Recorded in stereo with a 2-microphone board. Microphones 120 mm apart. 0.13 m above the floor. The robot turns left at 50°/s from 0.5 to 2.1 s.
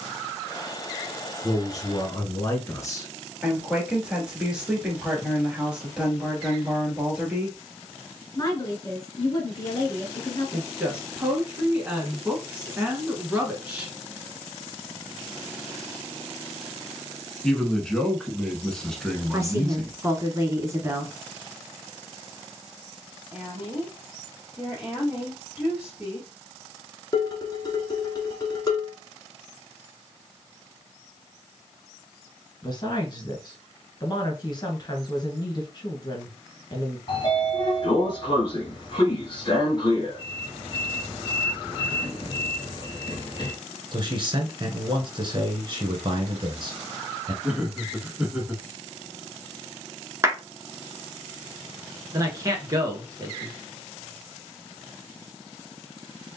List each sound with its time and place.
1.4 s a man speaking: 95° left, 1.5 m; by 3.1 s 65° left, 1.5 m
3.4 s a woman speaking: 10° right (ahead or behind), 2.5 m
8.3 s a woman speaking: 30° left (ahead or behind), 2 m
10.5 s a woman speaking: 10° right (ahead or behind), 1.3 m
17.4 s a man speaking: 5° left (ahead or behind), 1.1 m
19.3 s a woman speaking: 25° right (ahead or behind), 1.2 m
23.3 s a woman speaking: 10° right (ahead or behind), 2.5 m
27.1 s dishes clattering: 35° left (ahead or behind), 1.1 m
32.6 s a woman speaking: 35° left (ahead or behind), 1.5 m
37.1 s a sliding door: 40° left (ahead or behind), 1.5 m
43.9 s a man speaking: 40° right (ahead or behind), 1.3 m
47.4 s laughter: 10° right (ahead or behind), 1.5 m
50.2 s a clap: 25° right (ahead or behind), 1.5 m
52.1 s a man speaking: 30° right (ahead or behind), 1.4 m